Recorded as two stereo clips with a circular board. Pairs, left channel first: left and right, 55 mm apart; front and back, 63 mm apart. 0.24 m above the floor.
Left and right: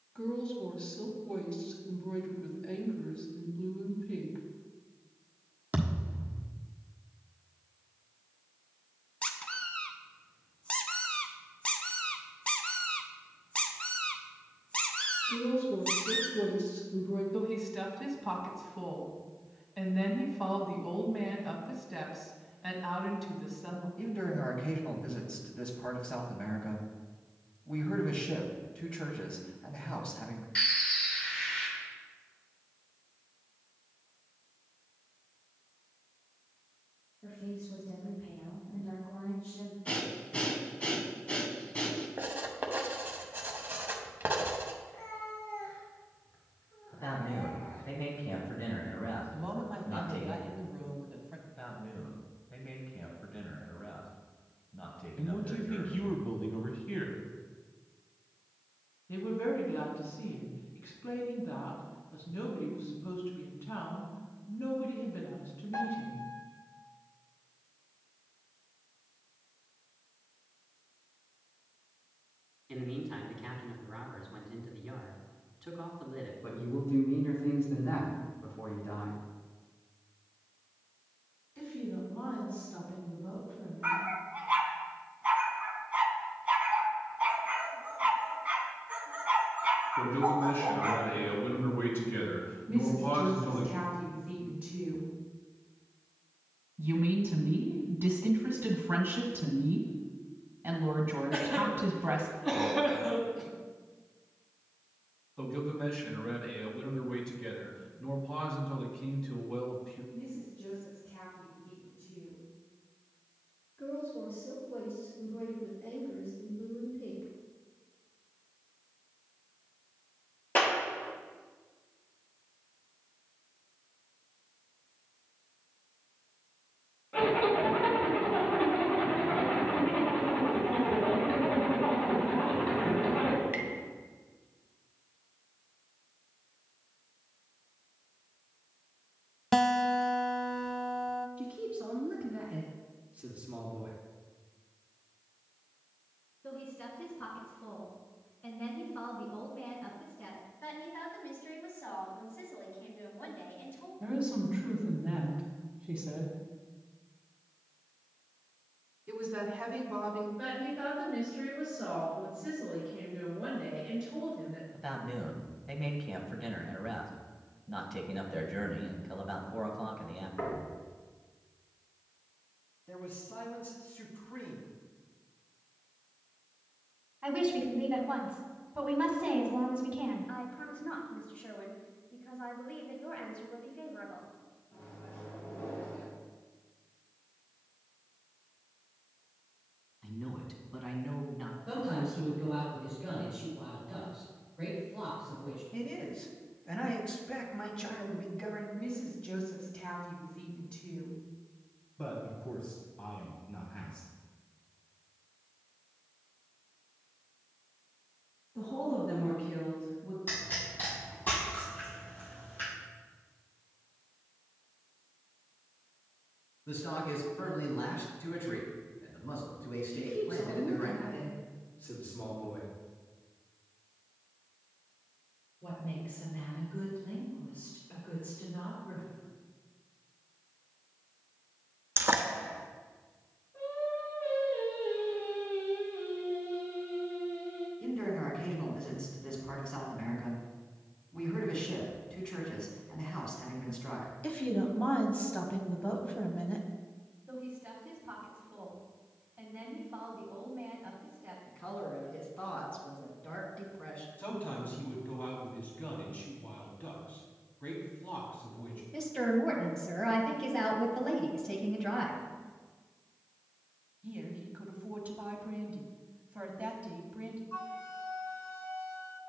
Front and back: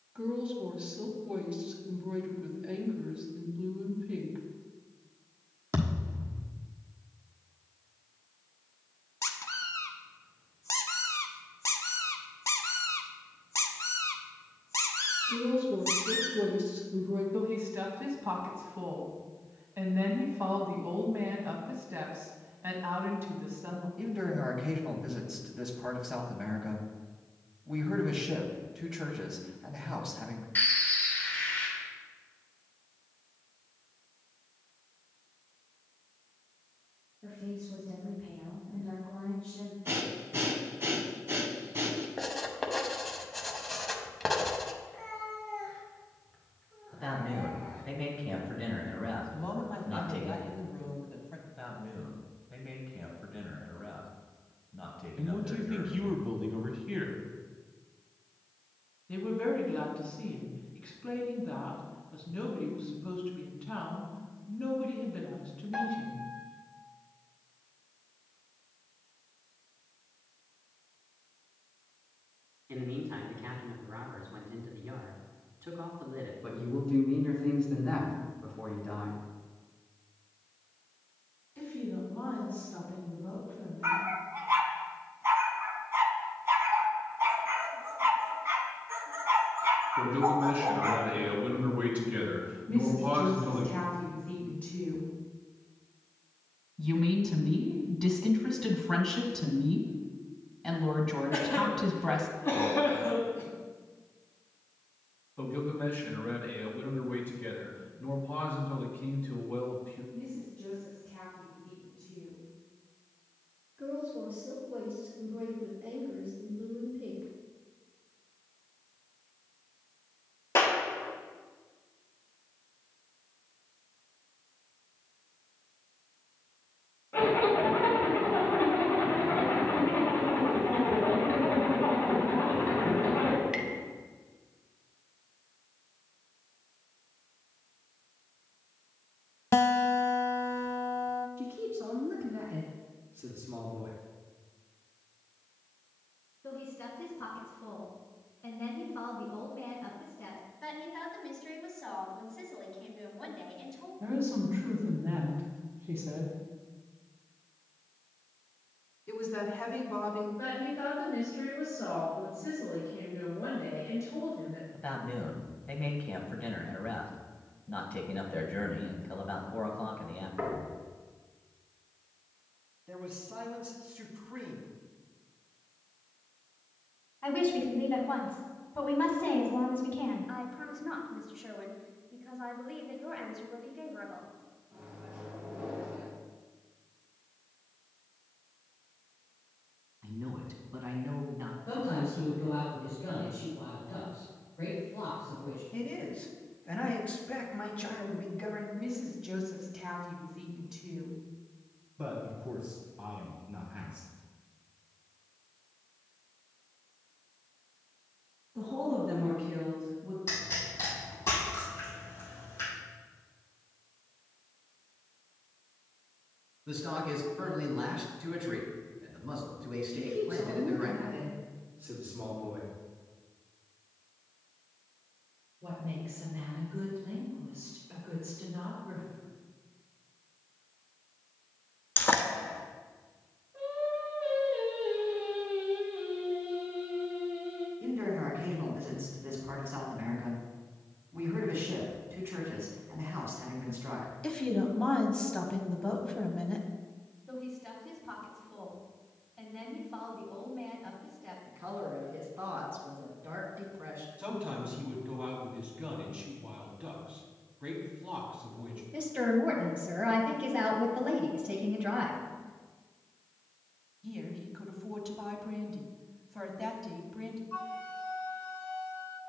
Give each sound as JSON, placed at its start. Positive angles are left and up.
{"t": 0.1, "sound": "a woman speaking", "azimuth_deg": 135, "distance_m": 1.5}
{"t": 5.7, "sound": "a thud", "azimuth_deg": -145, "distance_m": 1.3}
{"t": 9.2, "sound": "a squeak", "azimuth_deg": 25, "distance_m": 0.6}
{"t": 15.3, "sound": "a woman speaking", "azimuth_deg": 125, "distance_m": 2.5}
{"t": 17.3, "sound": "a woman speaking", "azimuth_deg": 180, "distance_m": 1.4}
{"t": 24.0, "sound": "a man speaking", "azimuth_deg": 115, "distance_m": 1.2}
{"t": 30.6, "sound": "a bird", "azimuth_deg": 30, "distance_m": 2.0}
{"t": 37.2, "sound": "a woman speaking", "azimuth_deg": 65, "distance_m": 3.0}
{"t": 39.9, "sound": "breathing", "azimuth_deg": 150, "distance_m": 0.8}
{"t": 42.2, "sound": "writing", "azimuth_deg": -85, "distance_m": 0.8}
{"t": 44.8, "sound": "a cat meowing", "azimuth_deg": 75, "distance_m": 2.5}
{"t": 46.9, "sound": "a man speaking", "azimuth_deg": 80, "distance_m": 3.0}
{"t": 49.3, "sound": "a woman speaking", "azimuth_deg": -35, "distance_m": 1.4}
{"t": 51.5, "sound": "a man speaking", "azimuth_deg": 80, "distance_m": 1.0}
{"t": 55.2, "sound": "a man speaking", "azimuth_deg": 115, "distance_m": 1.1}
{"t": 59.1, "sound": "a woman speaking", "azimuth_deg": 65, "distance_m": 2.0}
{"t": 65.7, "sound": "a piano", "azimuth_deg": 100, "distance_m": 1.1}
{"t": 72.7, "sound": "a man speaking", "azimuth_deg": -175, "distance_m": 2.0}
{"t": 76.4, "sound": "a man speaking", "azimuth_deg": 75, "distance_m": 2.5}
{"t": 81.5, "sound": "a woman speaking", "azimuth_deg": 45, "distance_m": 2.5}
{"t": 83.8, "sound": "a dog barking", "azimuth_deg": -145, "distance_m": 0.9}
{"t": 90.0, "sound": "a man speaking", "azimuth_deg": 125, "distance_m": 2.0}
{"t": 92.7, "sound": "a woman speaking", "azimuth_deg": -35, "distance_m": 1.9}
{"t": 96.8, "sound": "a woman speaking", "azimuth_deg": -80, "distance_m": 1.4}
{"t": 101.3, "sound": "a cough", "azimuth_deg": -5, "distance_m": 1.8}
{"t": 105.4, "sound": "a man speaking", "azimuth_deg": 20, "distance_m": 1.6}
{"t": 110.1, "sound": "a woman speaking", "azimuth_deg": 60, "distance_m": 3.0}
{"t": 113.8, "sound": "a woman speaking", "azimuth_deg": 125, "distance_m": 3.5}
{"t": 120.5, "sound": "a clap", "azimuth_deg": 35, "distance_m": 3.5}
{"t": 127.1, "sound": "a zipper", "azimuth_deg": 35, "distance_m": 2.5}
{"t": 133.5, "sound": "tapping", "azimuth_deg": -115, "distance_m": 0.6}
{"t": 139.5, "sound": "a guitar", "azimuth_deg": 5, "distance_m": 0.5}
{"t": 141.4, "sound": "a man speaking", "azimuth_deg": -140, "distance_m": 2.0}
{"t": 146.4, "sound": "a woman speaking", "azimuth_deg": 35, "distance_m": 2.0}
{"t": 150.6, "sound": "a woman speaking", "azimuth_deg": 75, "distance_m": 2.5}
{"t": 154.0, "sound": "a woman speaking", "azimuth_deg": -145, "distance_m": 1.6}
{"t": 159.1, "sound": "a woman speaking", "azimuth_deg": -35, "distance_m": 1.4}
{"t": 160.4, "sound": "a woman speaking", "azimuth_deg": 0, "distance_m": 3.0}
{"t": 164.7, "sound": "a man speaking", "azimuth_deg": 5, "distance_m": 1.1}
{"t": 170.4, "sound": "knocking", "azimuth_deg": 120, "distance_m": 2.5}
{"t": 172.9, "sound": "a man speaking", "azimuth_deg": 125, "distance_m": 1.8}
{"t": 177.2, "sound": "a woman speaking", "azimuth_deg": -35, "distance_m": 1.7}
{"t": 180.3, "sound": "a woman speaking", "azimuth_deg": 105, "distance_m": 1.4}
{"t": 184.7, "sound": "a microwave", "azimuth_deg": 120, "distance_m": 2.5}
{"t": 190.0, "sound": "a man speaking", "azimuth_deg": 175, "distance_m": 1.6}
{"t": 191.7, "sound": "a man speaking", "azimuth_deg": -10, "distance_m": 3.0}
{"t": 195.7, "sound": "a man speaking", "azimuth_deg": 35, "distance_m": 1.5}
{"t": 198.8, "sound": "a woman speaking", "azimuth_deg": 115, "distance_m": 1.5}
{"t": 202.0, "sound": "a man speaking", "azimuth_deg": 135, "distance_m": 1.1}
{"t": 208.6, "sound": "a woman speaking", "azimuth_deg": 110, "distance_m": 2.5}
{"t": 210.3, "sound": "a pop", "azimuth_deg": 40, "distance_m": 3.5}
{"t": 216.7, "sound": "a man speaking", "azimuth_deg": 110, "distance_m": 2.5}
{"t": 219.9, "sound": "a man speaking", "azimuth_deg": 135, "distance_m": 2.5}
{"t": 225.6, "sound": "a woman speaking", "azimuth_deg": 130, "distance_m": 3.0}
{"t": 232.0, "sound": "frying", "azimuth_deg": -50, "distance_m": 0.8}
{"t": 233.5, "sound": "singing", "azimuth_deg": 115, "distance_m": 3.0}
{"t": 237.8, "sound": "a man speaking", "azimuth_deg": 160, "distance_m": 2.5}
{"t": 244.2, "sound": "a woman speaking", "azimuth_deg": 60, "distance_m": 1.1}
{"t": 247.3, "sound": "a woman speaking", "azimuth_deg": -95, "distance_m": 1.4}
{"t": 251.5, "sound": "a woman speaking", "azimuth_deg": 150, "distance_m": 2.0}
{"t": 254.2, "sound": "a man speaking", "azimuth_deg": 125, "distance_m": 1.8}
{"t": 258.9, "sound": "a woman speaking", "azimuth_deg": 160, "distance_m": 1.1}
{"t": 264.0, "sound": "a woman speaking", "azimuth_deg": -95, "distance_m": 1.1}
{"t": 267.5, "sound": "a flute", "azimuth_deg": 55, "distance_m": 1.0}